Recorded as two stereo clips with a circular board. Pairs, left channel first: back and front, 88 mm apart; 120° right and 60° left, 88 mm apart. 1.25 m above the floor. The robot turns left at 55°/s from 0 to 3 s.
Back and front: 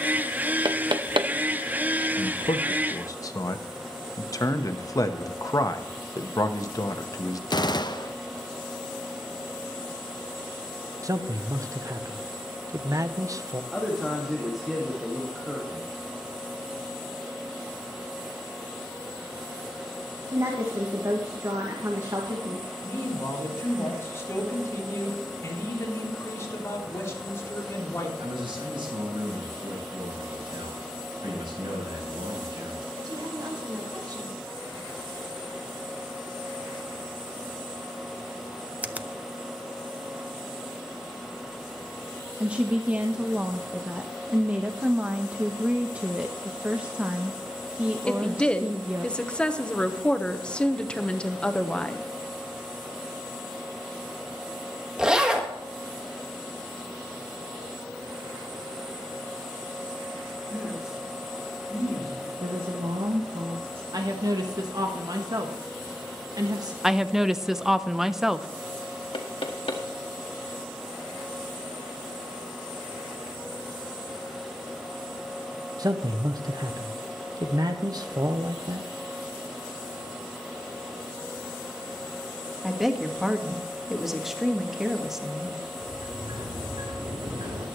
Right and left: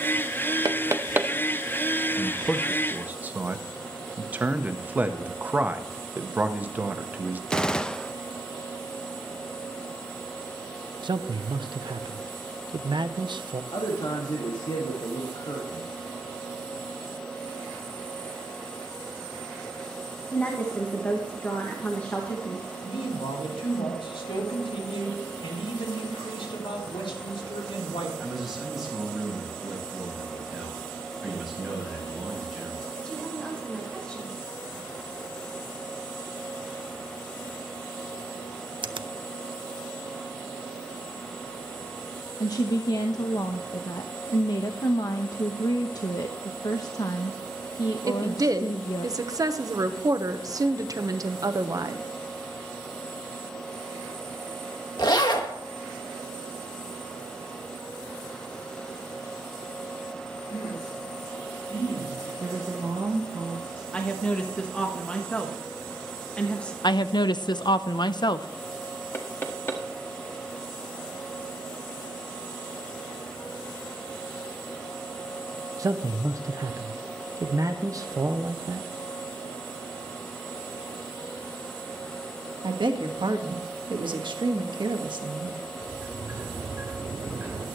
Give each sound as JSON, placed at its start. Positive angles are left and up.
{"t": 0.7, "sound": "knocking", "azimuth_deg": 25, "distance_m": 0.7}
{"t": 2.2, "sound": "a man speaking", "azimuth_deg": 175, "distance_m": 1.1}
{"t": 7.5, "sound": "a gunshot", "azimuth_deg": 160, "distance_m": 0.5}
{"t": 11.0, "sound": "a man speaking", "azimuth_deg": 45, "distance_m": 0.7}
{"t": 13.7, "sound": "a man speaking", "azimuth_deg": -85, "distance_m": 2.0}
{"t": 20.3, "sound": "a woman speaking", "azimuth_deg": -50, "distance_m": 1.8}
{"t": 22.8, "sound": "a man speaking", "azimuth_deg": -120, "distance_m": 3.5}
{"t": 28.2, "sound": "a man speaking", "azimuth_deg": -25, "distance_m": 8.5}
{"t": 33.0, "sound": "a woman speaking", "azimuth_deg": -40, "distance_m": 4.5}
{"t": 38.8, "sound": "a finger snap", "azimuth_deg": 70, "distance_m": 0.6}
{"t": 42.4, "sound": "a woman speaking", "azimuth_deg": -75, "distance_m": 0.8}
{"t": 48.1, "sound": "a woman speaking", "azimuth_deg": 105, "distance_m": 1.0}
{"t": 55.0, "sound": "a zipper", "azimuth_deg": -80, "distance_m": 1.5}
{"t": 60.5, "sound": "a man speaking", "azimuth_deg": -85, "distance_m": 4.5}
{"t": 62.4, "sound": "a woman speaking", "azimuth_deg": 5, "distance_m": 1.7}
{"t": 63.9, "sound": "a woman speaking", "azimuth_deg": -45, "distance_m": 1.2}
{"t": 66.8, "sound": "a woman speaking", "azimuth_deg": -85, "distance_m": 0.6}
{"t": 69.1, "sound": "knocking", "azimuth_deg": 175, "distance_m": 1.6}
{"t": 75.8, "sound": "a man speaking", "azimuth_deg": 25, "distance_m": 0.8}
{"t": 82.6, "sound": "a woman speaking", "azimuth_deg": 85, "distance_m": 1.5}
{"t": 85.8, "sound": "a sliding door", "azimuth_deg": -5, "distance_m": 2.0}